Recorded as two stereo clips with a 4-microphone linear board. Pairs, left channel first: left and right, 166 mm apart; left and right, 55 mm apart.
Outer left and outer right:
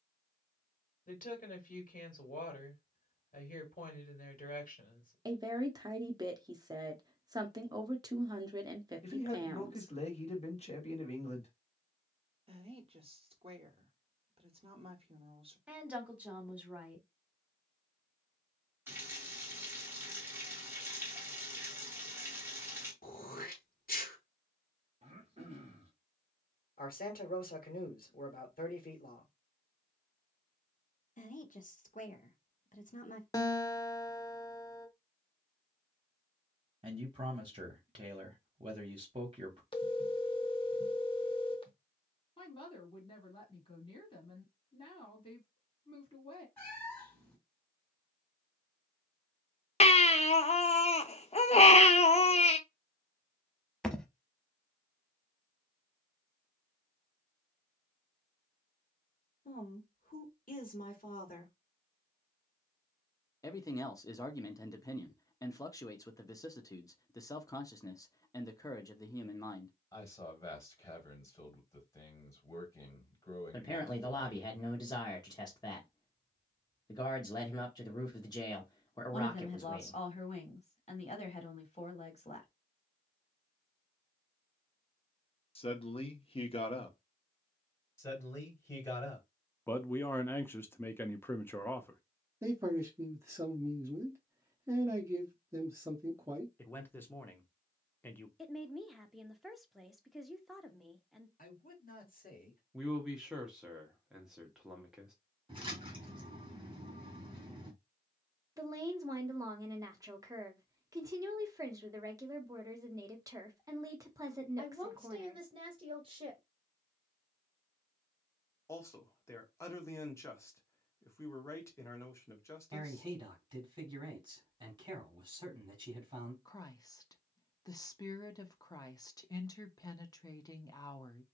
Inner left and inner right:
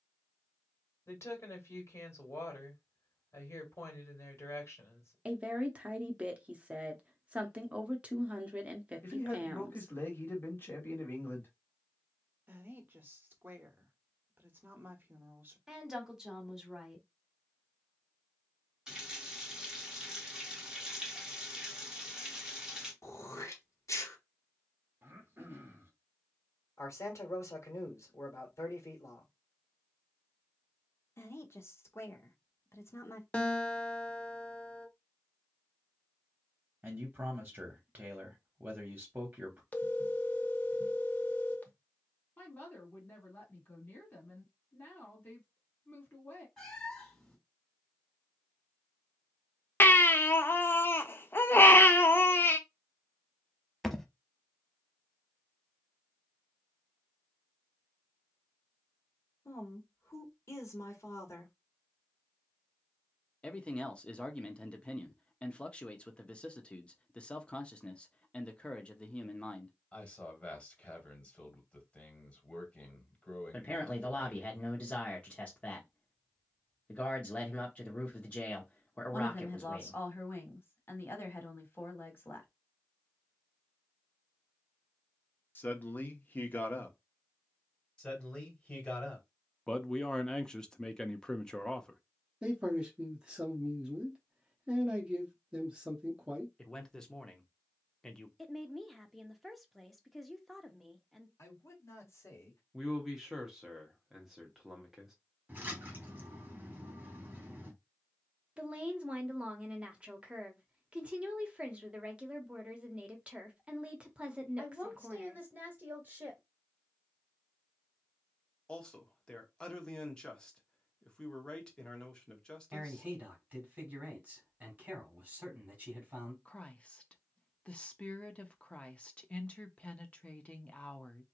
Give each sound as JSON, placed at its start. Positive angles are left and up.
{"t": 1.1, "sound": "a woman speaking", "side_deg": 55, "distance_m": 1.7}
{"t": 5.2, "sound": "a woman speaking", "side_deg": -25, "distance_m": 0.8}
{"t": 9.0, "sound": "a man speaking", "side_deg": 40, "distance_m": 1.4}
{"t": 12.5, "sound": "a woman speaking", "side_deg": -35, "distance_m": 1.1}
{"t": 15.7, "sound": "a woman speaking", "side_deg": -10, "distance_m": 1.3}
{"t": 18.9, "sound": "a running tap", "side_deg": -15, "distance_m": 1.2}
{"t": 23.0, "sound": "throat clearing", "side_deg": 60, "distance_m": 1.3}
{"t": 25.0, "sound": "throat clearing", "side_deg": -40, "distance_m": 1.2}
{"t": 26.8, "sound": "a man speaking", "side_deg": 60, "distance_m": 1.6}
{"t": 31.2, "sound": "a woman speaking", "side_deg": 50, "distance_m": 0.9}
{"t": 33.3, "sound": "a guitar", "side_deg": 20, "distance_m": 0.6}
{"t": 36.8, "sound": "a man speaking", "side_deg": -30, "distance_m": 0.9}
{"t": 39.7, "sound": "a phone ringing", "side_deg": 30, "distance_m": 0.8}
{"t": 42.4, "sound": "a woman speaking", "side_deg": 30, "distance_m": 1.6}
{"t": 46.6, "sound": "a cat meowing", "side_deg": 10, "distance_m": 1.7}
{"t": 49.8, "sound": "a baby crying", "side_deg": 40, "distance_m": 0.5}
{"t": 53.8, "sound": "a thud", "side_deg": 5, "distance_m": 0.6}
{"t": 59.5, "sound": "a woman speaking", "side_deg": 60, "distance_m": 1.4}
{"t": 63.4, "sound": "a man speaking", "side_deg": 20, "distance_m": 0.7}
{"t": 69.9, "sound": "a man speaking", "side_deg": 20, "distance_m": 1.9}
{"t": 73.5, "sound": "a man speaking", "side_deg": 25, "distance_m": 1.0}
{"t": 79.1, "sound": "a woman speaking", "side_deg": 40, "distance_m": 1.4}
{"t": 85.5, "sound": "a man speaking", "side_deg": 35, "distance_m": 0.8}
{"t": 88.0, "sound": "a man speaking", "side_deg": 15, "distance_m": 1.9}
{"t": 89.7, "sound": "a man speaking", "side_deg": 15, "distance_m": 0.6}
{"t": 92.4, "sound": "a man speaking", "side_deg": -15, "distance_m": 0.8}
{"t": 96.6, "sound": "a man speaking", "side_deg": 10, "distance_m": 0.9}
{"t": 98.4, "sound": "a woman speaking", "side_deg": 0, "distance_m": 0.8}
{"t": 101.4, "sound": "a man speaking", "side_deg": 55, "distance_m": 1.6}
{"t": 102.7, "sound": "a man speaking", "side_deg": -5, "distance_m": 0.8}
{"t": 105.5, "sound": "a splash", "side_deg": -30, "distance_m": 1.7}
{"t": 108.6, "sound": "a woman speaking", "side_deg": -20, "distance_m": 1.0}
{"t": 114.6, "sound": "a woman speaking", "side_deg": -35, "distance_m": 1.4}
{"t": 118.7, "sound": "a man speaking", "side_deg": 15, "distance_m": 1.1}
{"t": 122.7, "sound": "a man speaking", "side_deg": -30, "distance_m": 1.8}
{"t": 126.5, "sound": "a woman speaking", "side_deg": 20, "distance_m": 0.6}